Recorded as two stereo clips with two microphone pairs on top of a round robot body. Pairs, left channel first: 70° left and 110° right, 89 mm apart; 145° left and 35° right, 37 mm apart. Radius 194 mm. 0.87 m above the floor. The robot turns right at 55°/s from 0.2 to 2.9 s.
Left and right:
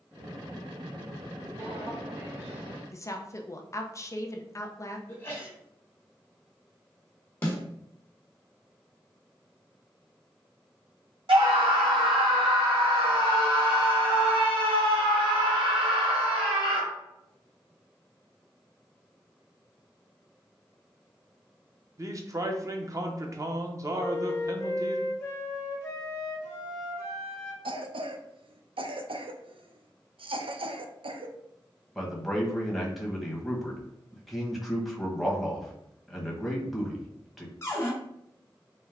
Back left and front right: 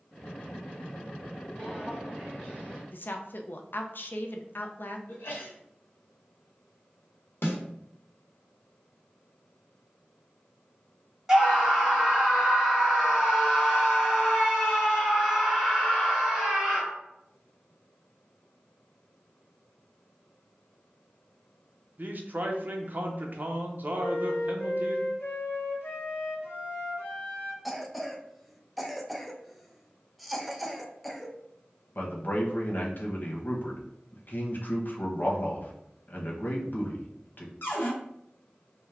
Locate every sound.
1.6 s footsteps: 155° right, 1.0 m; by 2.8 s 80° right, 1.8 m
2.9 s a woman speaking: 125° left, 0.7 m
5.1 s a sneeze: 140° left, 1.6 m
7.4 s a snare drum: 140° left, 1.6 m
11.3 s a scream: 105° right, 2 m
22.0 s a man speaking: 60° right, 0.9 m
24.0 s a flute: 125° left, 1.5 m
27.6 s a cough: 120° right, 0.7 m
31.9 s a man speaking: 160° left, 1.3 m
37.6 s a cupboard door: 135° left, 1.0 m